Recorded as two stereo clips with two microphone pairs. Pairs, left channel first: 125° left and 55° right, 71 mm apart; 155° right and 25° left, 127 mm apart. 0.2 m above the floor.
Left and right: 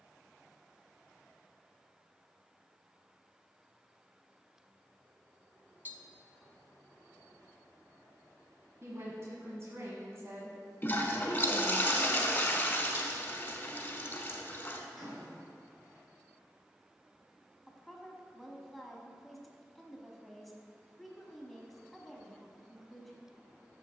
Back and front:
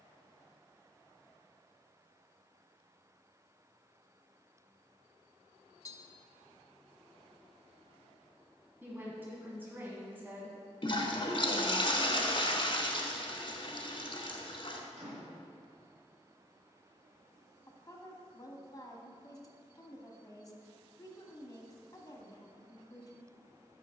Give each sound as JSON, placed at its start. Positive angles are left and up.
{"t": 5.8, "sound": "tapping", "azimuth_deg": 165, "distance_m": 0.9}
{"t": 8.8, "sound": "a woman speaking", "azimuth_deg": -40, "distance_m": 1.4}
{"t": 10.8, "sound": "a toilet flushing", "azimuth_deg": 180, "distance_m": 1.0}
{"t": 14.9, "sound": "a microwave", "azimuth_deg": 30, "distance_m": 3.0}
{"t": 17.7, "sound": "a woman speaking", "azimuth_deg": -150, "distance_m": 1.2}